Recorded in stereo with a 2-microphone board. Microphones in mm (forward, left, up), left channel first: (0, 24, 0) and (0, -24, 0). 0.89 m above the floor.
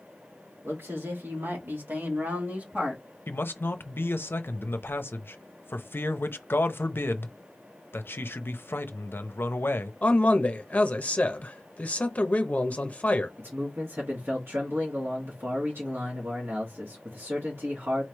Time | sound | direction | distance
0.6 | a man speaking | 60° right (ahead or behind) | 2.5 m
3.3 | a man speaking | 50° left (ahead or behind) | 0.7 m
10.0 | a man speaking | 25° left (ahead or behind) | 0.8 m
13.4 | a man speaking | 55° right (ahead or behind) | 1.5 m